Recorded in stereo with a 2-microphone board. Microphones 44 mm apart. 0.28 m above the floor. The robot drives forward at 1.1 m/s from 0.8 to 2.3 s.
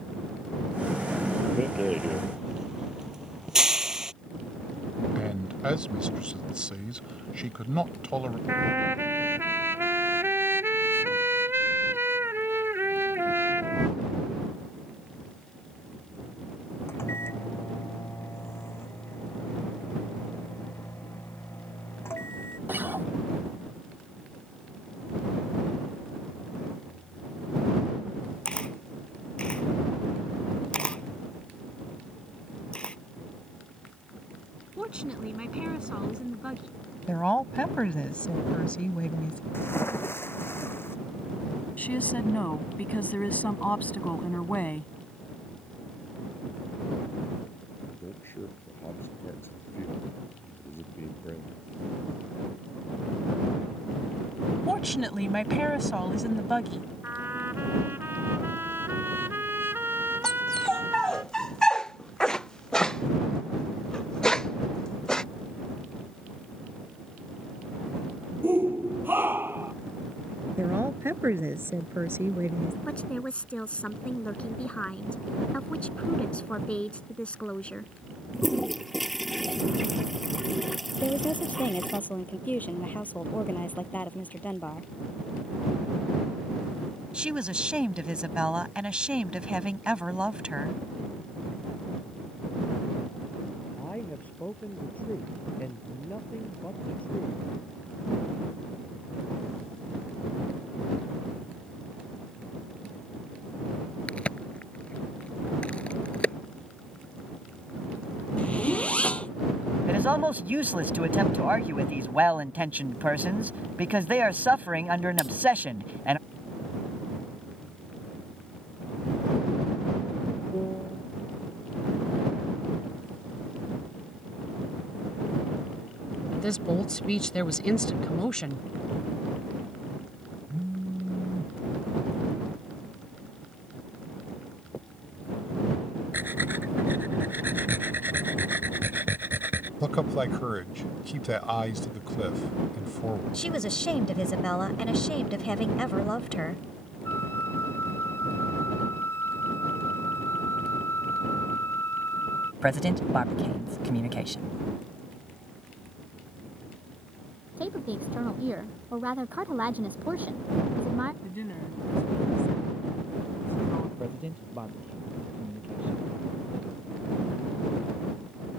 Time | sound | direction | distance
1.6 | a rattle | 20° right (ahead or behind) | ?
5.2 | a man speaking | 25° right (ahead or behind) | ?
8.5 | a trumpet | 70° right (ahead or behind) | ?
16.9 | a microwave | 80° left | ?
22.7 | a guitar | 55° right (ahead or behind) | ?
28.4 | a camera shutter | 25° left (ahead or behind) | ?
34.8 | a woman speaking | 25° right (ahead or behind) | ?
37.1 | a woman speaking | 30° left (ahead or behind) | ?
39.5 | a splash | 65° left (ahead or behind) | ?
41.8 | a woman speaking | 40° left (ahead or behind) | ?
48.0 | a man speaking | 65° left (ahead or behind) | ?
54.7 | a woman speaking | centre (ahead or behind) | ?
57.0 | a trumpet | 65° right (ahead or behind) | ?
60.2 | a dog barking | 15° left (ahead or behind) | ?
68.4 | a shout | 60° right (ahead or behind) | ?
70.6 | a woman speaking | 70° right (ahead or behind) | ?
72.8 | a woman speaking | 30° left (ahead or behind) | ?
78.3 | a toilet flushing | centre (ahead or behind) | ?
81.0 | a woman speaking | 40° left (ahead or behind) | ?
87.1 | a woman speaking | 25° right (ahead or behind) | ?
93.8 | a man speaking | 35° left (ahead or behind) | ?
104.1 | a crack | 30° left (ahead or behind) | ?
108.4 | a zipper | 30° left (ahead or behind) | ?
109.9 | a man speaking | 45° right (ahead or behind) | ?
115.2 | scissors | 10° right (ahead or behind) | ?
120.5 | a piano | 55° left (ahead or behind) | ?
126.3 | a woman speaking | 15° left (ahead or behind) | ?
130.5 | a phone buzzing | 35° right (ahead or behind) | ?
134.7 | a finger snap | 40° left (ahead or behind) | ?
136.1 | breathing | 55° right (ahead or behind) | ?
139.8 | a man speaking | centre (ahead or behind) | ?
143.3 | a woman speaking | 20° left (ahead or behind) | ?
147.1 | a flute | 65° left (ahead or behind) | ?
152.6 | a man speaking | centre (ahead or behind) | ?
157.6 | a woman speaking | 40° right (ahead or behind) | ?
161.2 | a woman speaking | 55° left (ahead or behind) | ?
164.0 | a man speaking | 35° right (ahead or behind) | ?